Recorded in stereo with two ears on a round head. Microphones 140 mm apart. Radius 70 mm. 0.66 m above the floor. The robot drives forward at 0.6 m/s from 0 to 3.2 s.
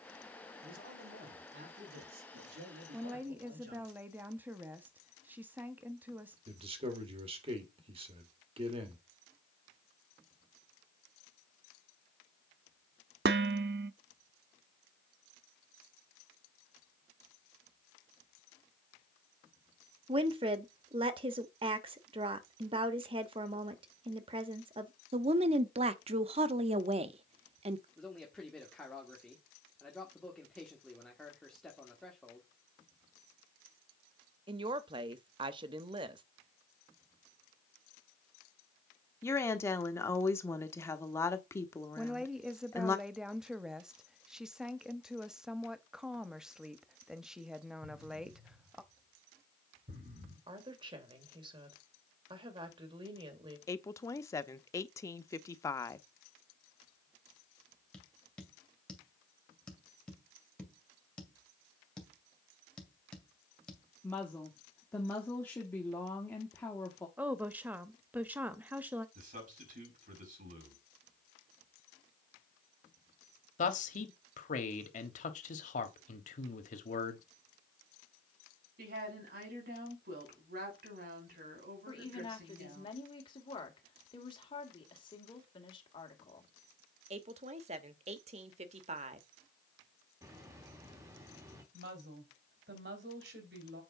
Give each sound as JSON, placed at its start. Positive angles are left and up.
{"t": 0.6, "sound": "a man speaking", "side_deg": -80, "distance_m": 5.5}
{"t": 2.9, "sound": "a woman speaking", "side_deg": -10, "distance_m": 0.9}
{"t": 6.5, "sound": "a man speaking", "side_deg": -35, "distance_m": 2.0}
{"t": 13.2, "sound": "dishes clattering", "side_deg": -70, "distance_m": 0.6}
{"t": 20.1, "sound": "a woman speaking", "side_deg": -35, "distance_m": 0.9}
{"t": 25.1, "sound": "a woman speaking", "side_deg": -40, "distance_m": 0.7}
{"t": 28.0, "sound": "a man speaking", "side_deg": 5, "distance_m": 1.5}
{"t": 34.5, "sound": "a woman speaking", "side_deg": -30, "distance_m": 0.6}
{"t": 39.2, "sound": "a woman speaking", "side_deg": 15, "distance_m": 1.1}
{"t": 42.0, "sound": "a woman speaking", "side_deg": -5, "distance_m": 0.6}
{"t": 47.8, "sound": "an explosion", "side_deg": -60, "distance_m": 6.0}
{"t": 50.5, "sound": "a woman speaking", "side_deg": -30, "distance_m": 2.0}
{"t": 53.7, "sound": "a woman speaking", "side_deg": 20, "distance_m": 0.5}
{"t": 57.9, "sound": "tapping", "side_deg": 5, "distance_m": 2.0}
{"t": 64.0, "sound": "a woman speaking", "side_deg": 10, "distance_m": 1.3}
{"t": 67.2, "sound": "a woman speaking", "side_deg": -10, "distance_m": 0.7}
{"t": 69.2, "sound": "a man speaking", "side_deg": -55, "distance_m": 6.0}
{"t": 73.6, "sound": "a man speaking", "side_deg": 50, "distance_m": 1.4}
{"t": 78.8, "sound": "a woman speaking", "side_deg": -70, "distance_m": 5.5}
{"t": 81.9, "sound": "a woman speaking", "side_deg": 30, "distance_m": 2.5}
{"t": 87.1, "sound": "a woman speaking", "side_deg": -40, "distance_m": 1.0}
{"t": 90.2, "sound": "a bird", "side_deg": -20, "distance_m": 2.0}
{"t": 91.7, "sound": "a woman speaking", "side_deg": -75, "distance_m": 3.0}